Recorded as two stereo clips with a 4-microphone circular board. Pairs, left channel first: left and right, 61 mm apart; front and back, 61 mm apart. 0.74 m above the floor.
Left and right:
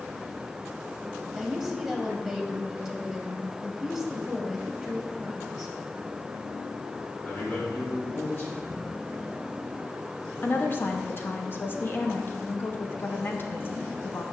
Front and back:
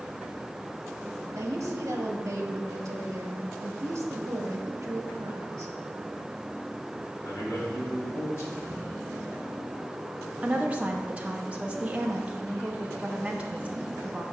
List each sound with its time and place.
1.3 s a woman speaking: 175° left, 1.1 m
7.2 s a man speaking: 35° left, 2.5 m
10.4 s a woman speaking: 120° left, 0.7 m